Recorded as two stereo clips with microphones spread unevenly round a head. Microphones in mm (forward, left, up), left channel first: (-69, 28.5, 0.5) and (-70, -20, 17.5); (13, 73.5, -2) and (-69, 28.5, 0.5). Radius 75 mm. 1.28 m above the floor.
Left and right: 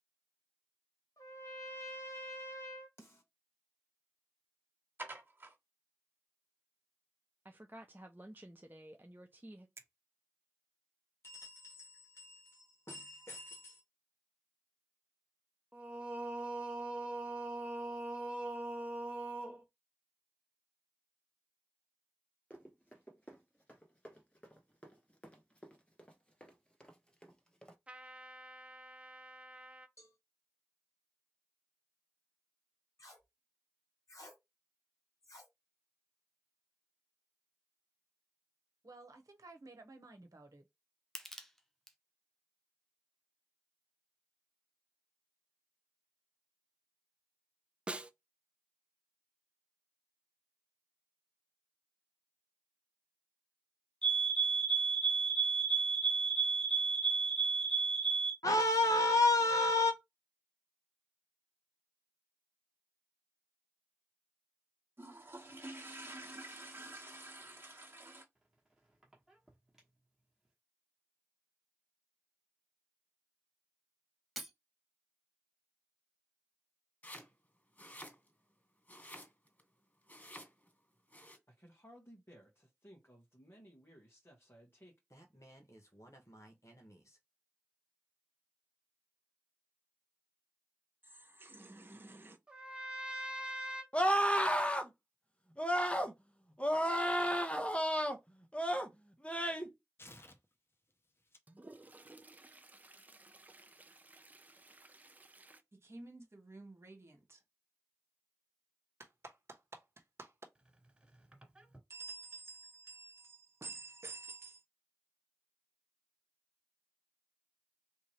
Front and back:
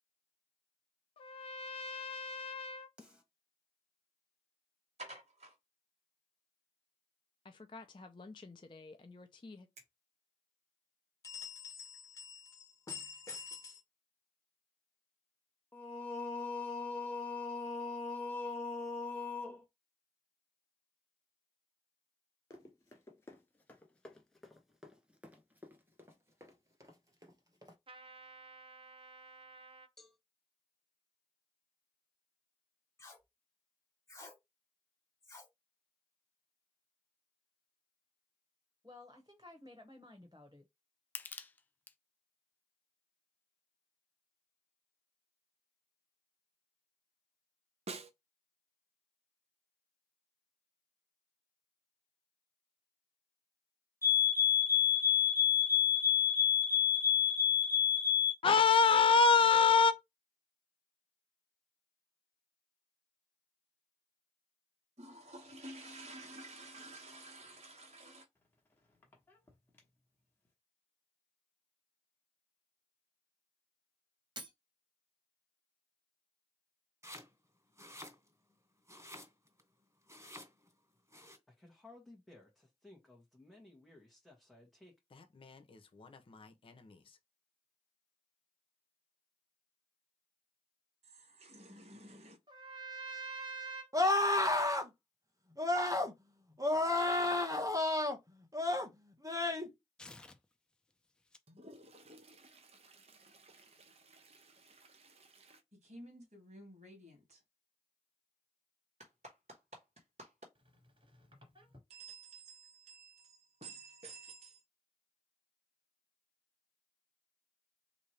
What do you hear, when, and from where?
1.2 s a trumpet: 55° left, 0.7 m
3.0 s a snare drum: 130° left, 1.9 m
5.0 s dishes clattering: 125° right, 1.6 m
7.5 s a woman speaking: 15° right, 0.6 m
9.8 s a finger snap: 115° right, 0.9 m
11.2 s a bell: 50° left, 1.0 m
15.7 s singing: 45° right, 0.7 m
22.5 s running footsteps: straight ahead, 1.5 m; by 27.8 s 170° left, 2 m
27.9 s a trumpet: 165° right, 0.7 m
30.0 s a cowbell: 115° left, 1.8 m
33.0 s tape being pulled: 85° left, 2.5 m
38.8 s a woman speaking: 85° right, 1.0 m
41.1 s crushing: 75° left, 0.5 m
47.9 s a snare drum: 155° right, 0.6 m
54.0 s a fire alarm: 145° left, 3 m
58.4 s a scream: 60° left, 0.8 m
65.0 s a toilet flushing: 135° right, 1.3 m
68.3 s a squeak: 35° right, 0.9 m
74.4 s breaking glass: 165° right, 1.9 m
77.0 s chopping: 150° left, 2.5 m
81.5 s a man speaking: 120° left, 1.7 m
85.1 s a man speaking: 55° left, 1.1 m
91.0 s a running tap: 125° right, 0.7 m
92.5 s a trumpet: 130° right, 1.1 m
93.9 s a scream: 155° left, 1.2 m
100.0 s tearing paper: 105° left, 0.7 m
101.5 s a toilet flushing: 135° right, 0.7 m
105.7 s a woman speaking: 120° right, 1.5 m
109.0 s a clap: 115° right, 1.1 m
110.5 s a squeak: 140° right, 1.9 m
111.9 s a bell: 130° right, 0.7 m